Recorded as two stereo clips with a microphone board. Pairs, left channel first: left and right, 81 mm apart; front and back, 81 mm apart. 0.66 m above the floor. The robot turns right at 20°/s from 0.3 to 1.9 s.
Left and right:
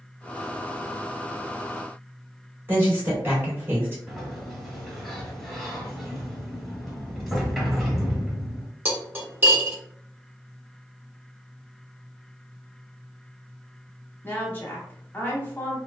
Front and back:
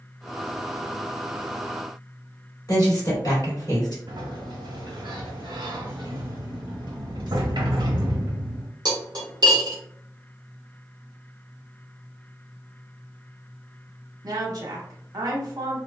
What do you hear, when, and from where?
2.7 s a woman speaking: 30° right, 2.0 m
4.1 s a sliding door: 175° right, 1.1 m
8.8 s cutlery clinking: 150° right, 1.1 m
14.2 s a woman speaking: 155° left, 1.1 m